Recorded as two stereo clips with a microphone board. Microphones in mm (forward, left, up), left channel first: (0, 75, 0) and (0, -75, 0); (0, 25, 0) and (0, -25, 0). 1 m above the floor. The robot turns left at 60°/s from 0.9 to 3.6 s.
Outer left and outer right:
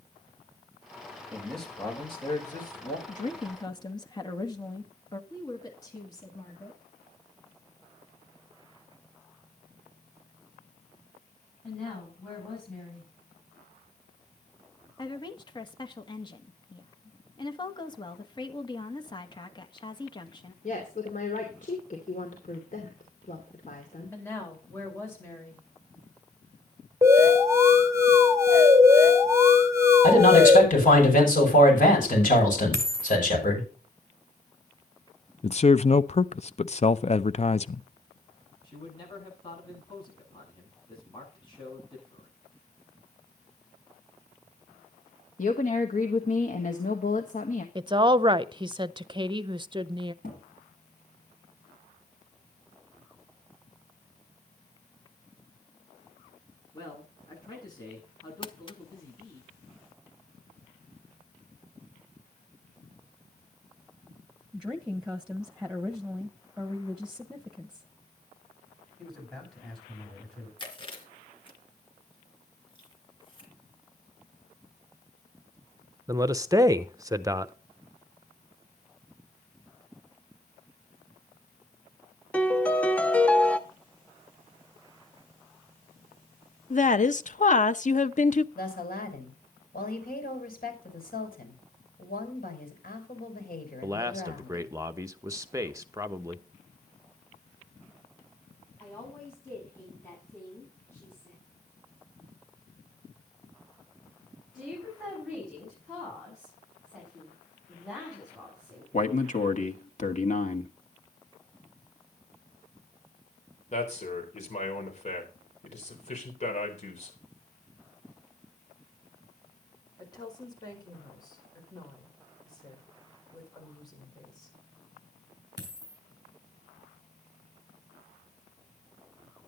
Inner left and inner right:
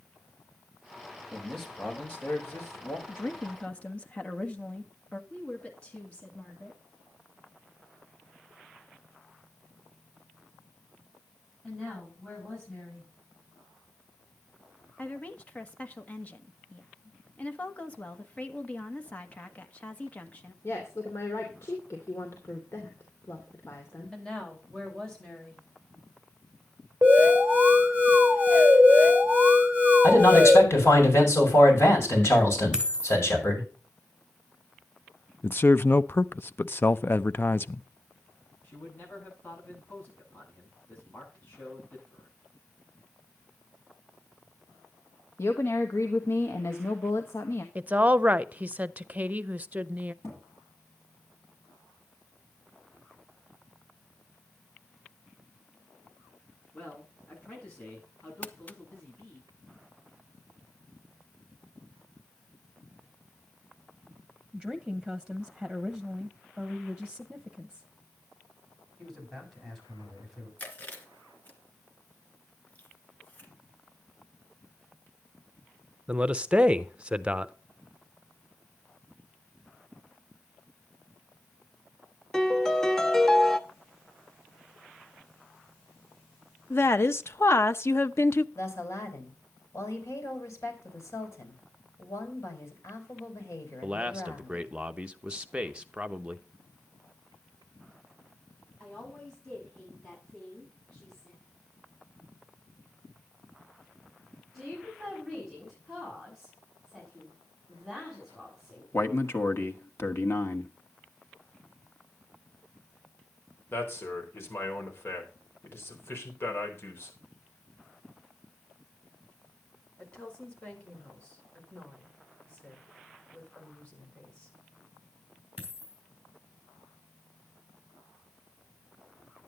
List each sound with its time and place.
1.3 s a man speaking: 165° right, 4.5 m; by 3.0 s 90° left, 4.5 m
3.1 s a woman speaking: 60° left, 1.6 m; by 5.2 s 30° left, 1.6 m
5.3 s a woman speaking: 25° left (ahead or behind), 2.5 m
11.6 s a woman speaking: 5° left (ahead or behind), 9 m
15.0 s a woman speaking: 30° left (ahead or behind), 1.5 m
20.6 s a woman speaking: 55° left (ahead or behind), 3 m
24.1 s a woman speaking: 15° left (ahead or behind), 6 m
27.0 s an alarm: 20° right (ahead or behind), 2.5 m
30.0 s a man speaking: 60° left (ahead or behind), 7 m
32.7 s a dropped coin: 20° right (ahead or behind), 2.0 m
35.4 s a man speaking: 45° left (ahead or behind), 0.5 m
38.6 s a man speaking: 30° left (ahead or behind), 10 m
45.4 s a woman speaking: 60° left (ahead or behind), 1.2 m
47.8 s a woman speaking: 30° right (ahead or behind), 0.6 m
50.2 s a thud: 65° left (ahead or behind), 9.5 m
56.7 s a man speaking: 25° left (ahead or behind), 10 m
58.4 s crumpling: 35° left (ahead or behind), 0.9 m
64.5 s a woman speaking: 5° right (ahead or behind), 0.9 m
69.0 s a man speaking: centre (ahead or behind), 7.5 m
70.6 s chewing: 35° left (ahead or behind), 3 m
76.1 s a man speaking: 25° right (ahead or behind), 0.6 m
82.3 s a piano: 10° left (ahead or behind), 1.0 m
86.7 s a woman speaking: 55° left (ahead or behind), 0.7 m
88.5 s a woman speaking: 70° left (ahead or behind), 4.5 m
93.8 s a man speaking: 20° right (ahead or behind), 0.9 m
98.8 s a woman speaking: 15° left (ahead or behind), 7.5 m
104.5 s a woman speaking: centre (ahead or behind), 7 m
108.9 s a man speaking: 55° left (ahead or behind), 1.2 m
113.7 s a man speaking: 45° left (ahead or behind), 4 m
120.0 s a woman speaking: 25° left (ahead or behind), 4 m
125.6 s a dropped coin: 25° right (ahead or behind), 4 m